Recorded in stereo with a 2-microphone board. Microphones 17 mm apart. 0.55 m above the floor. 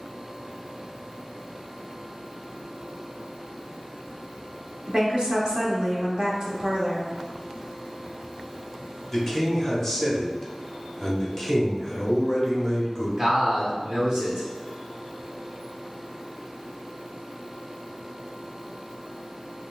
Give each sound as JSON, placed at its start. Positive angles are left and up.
{"t": 4.9, "sound": "a woman speaking", "side_deg": -50, "distance_m": 1.1}
{"t": 9.1, "sound": "a man speaking", "side_deg": 15, "distance_m": 1.0}
{"t": 13.2, "sound": "a man speaking", "side_deg": -40, "distance_m": 1.4}